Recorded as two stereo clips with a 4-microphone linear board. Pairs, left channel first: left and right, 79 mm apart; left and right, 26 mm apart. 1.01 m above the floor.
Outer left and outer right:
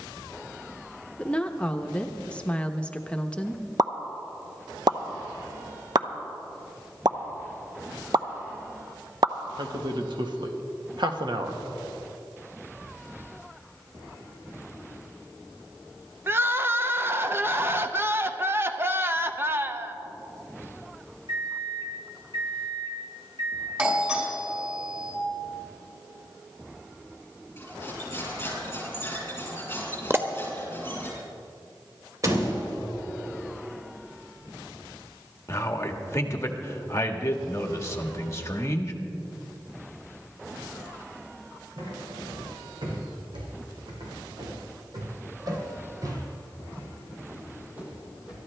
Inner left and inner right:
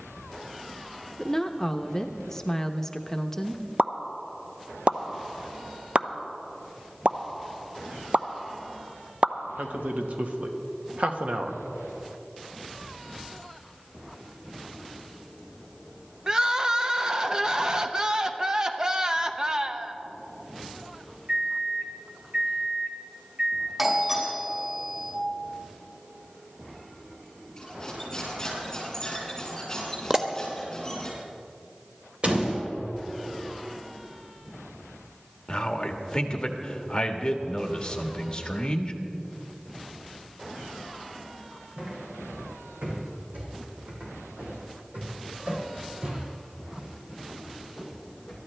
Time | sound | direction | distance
1.2 | a woman speaking | 15° left (ahead or behind) | 0.8 m
3.8 | a pop | 55° right (ahead or behind) | 0.7 m
9.6 | a man speaking | 70° right (ahead or behind) | 1.4 m
16.3 | crying | 30° right (ahead or behind) | 0.6 m
21.3 | a microwave | 65° right (ahead or behind) | 1.8 m
23.8 | a doorbell | 20° right (ahead or behind) | 5.5 m
27.6 | cutlery clinking | 30° left (ahead or behind) | 6.5 m
30.1 | a pop | 25° right (ahead or behind) | 1.2 m
32.2 | a door slam | 45° right (ahead or behind) | 4 m
35.5 | a man speaking | 35° left (ahead or behind) | 1.5 m
41.8 | footsteps | 75° right (ahead or behind) | 4 m